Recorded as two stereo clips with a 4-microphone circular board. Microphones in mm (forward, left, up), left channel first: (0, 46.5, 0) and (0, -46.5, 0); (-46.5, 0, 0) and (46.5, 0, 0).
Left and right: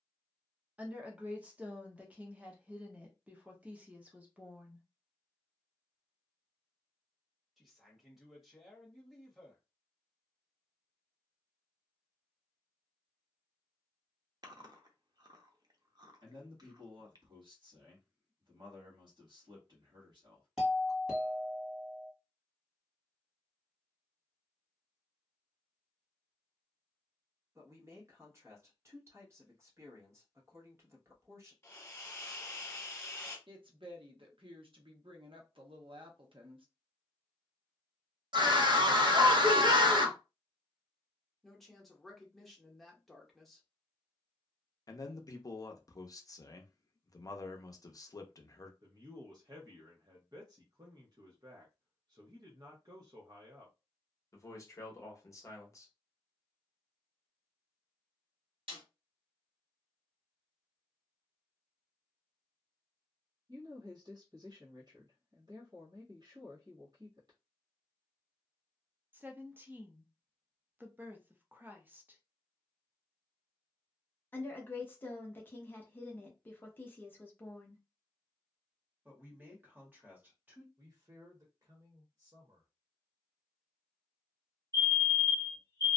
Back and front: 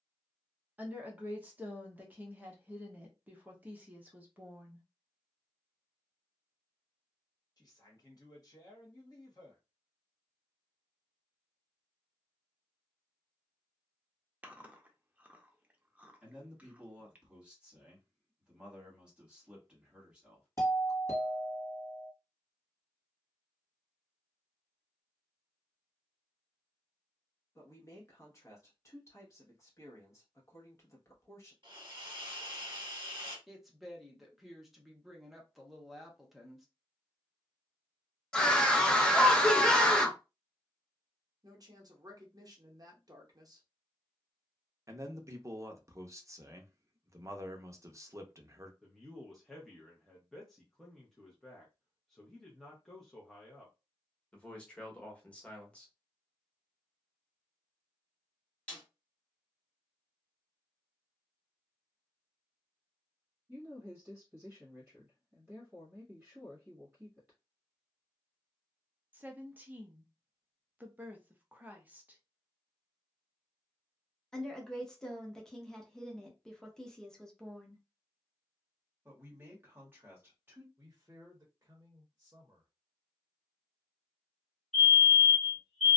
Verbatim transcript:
Under a great stone the king had hidden it before Theseus was born. She sank into a chair and you leave her. And then the people on the coast say, the mother must have slipped and hurt herself. But we may contrast two types of experience according to the proportion. It's Betty that appears to be bringing up the little Appletons. No chance of recognition in that darkness. And then the people on the coast say, the mother must have slipped and hurt. The mule was heavier and had Betsy clinging to his back, so he did not go so high up. The voice trailed off in silence. You know his disposition, Richard, and therefore may be sure he will keep it. seventeen. The birth of Christ. Under a great stone the king had hidden it before Theseus was born. But we may contrast two. We feared the coming summer.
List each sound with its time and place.
0.8 s a woman speaking: 40° right, 0.8 m
7.6 s a man speaking: 175° right, 1.1 m
14.4 s chewing: 70° right, 0.5 m
16.2 s a man speaking: 75° right, 1.4 m
20.6 s a doorbell: 160° right, 1.6 m
27.6 s a man speaking: 140° right, 1.1 m
31.6 s a hiss: 30° left, 0.9 m
33.5 s a woman speaking: 85° right, 0.8 m
38.3 s a scream: 100° right, 0.7 m
41.4 s a woman speaking: straight ahead, 0.8 m
44.9 s a man speaking: 50° left, 0.5 m
48.8 s a man speaking: 95° right, 0.8 m
54.3 s a man speaking: 115° left, 0.9 m
58.7 s a snare drum: 100° right, 1.4 m
63.5 s a woman speaking: 75° right, 1.2 m
69.1 s a woman speaking: 50° right, 0.5 m
74.3 s a woman speaking: 105° left, 0.7 m
79.0 s a man speaking: 40° right, 1.1 m
80.8 s a man speaking: 60° right, 0.8 m
84.7 s a fire alarm: 100° right, 1.7 m